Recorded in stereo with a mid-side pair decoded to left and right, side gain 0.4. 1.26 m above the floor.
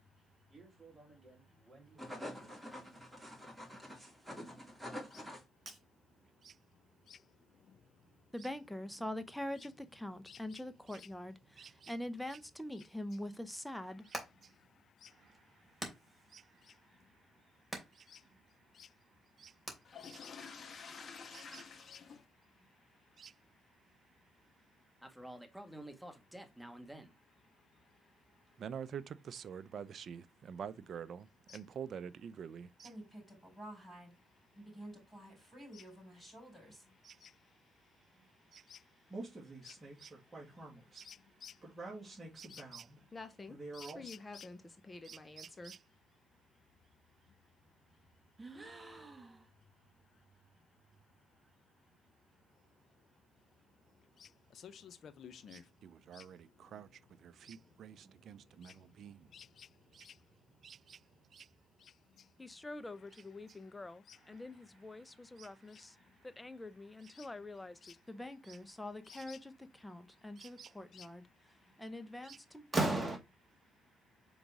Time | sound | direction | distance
0.5 | a man speaking | 25° right | 3.5 m
2.0 | writing | 10° right | 4 m
5.7 | breaking glass | 40° right | 3.5 m
8.3 | a woman speaking | straight ahead | 0.8 m
14.1 | hammering | 5° left | 3 m
19.9 | a toilet flushing | 45° left | 1.3 m
25.0 | a man speaking | 10° right | 1.7 m
28.6 | a man speaking | 60° right | 0.5 m
32.8 | a woman speaking | 5° right | 4.5 m
39.1 | a man speaking | 20° right | 2.5 m
43.1 | a woman speaking | 25° left | 1.1 m
48.4 | a gasp | 25° right | 1.1 m
54.5 | a man speaking | 60° left | 0.9 m
55.8 | a man speaking | 65° right | 0.5 m
62.4 | a woman speaking | 15° left | 0.7 m
68.1 | a woman speaking | 5° left | 1.1 m
72.7 | a door slam | 20° right | 1.7 m